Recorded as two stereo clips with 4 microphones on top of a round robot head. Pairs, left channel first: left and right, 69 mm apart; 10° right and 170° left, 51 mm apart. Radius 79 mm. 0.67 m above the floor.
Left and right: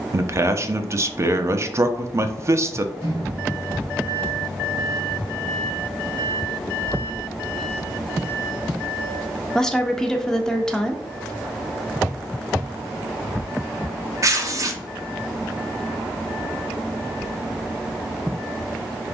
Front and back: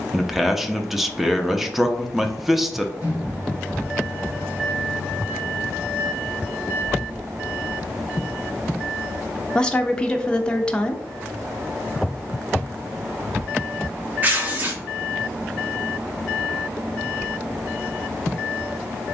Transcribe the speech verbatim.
In a passion of despair, I struck with my fist at Must I repeat it for the third time?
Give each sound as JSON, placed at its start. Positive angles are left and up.
{"t": 0.1, "sound": "a man speaking", "azimuth_deg": -105, "distance_m": 0.6}
{"t": 3.0, "sound": "a microwave", "azimuth_deg": -130, "distance_m": 2.5}
{"t": 9.6, "sound": "a woman speaking", "azimuth_deg": 30, "distance_m": 0.6}
{"t": 14.2, "sound": "tearing paper", "azimuth_deg": -130, "distance_m": 0.7}